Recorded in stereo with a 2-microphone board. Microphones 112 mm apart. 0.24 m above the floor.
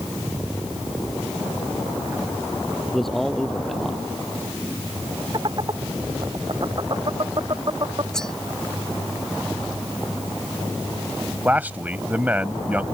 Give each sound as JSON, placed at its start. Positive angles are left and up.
{"t": 2.9, "sound": "a man speaking", "side_deg": 0}
{"t": 5.3, "sound": "laughter", "side_deg": -45}
{"t": 8.1, "sound": "cutlery clinking", "side_deg": 5}
{"t": 11.4, "sound": "a man speaking", "side_deg": -15}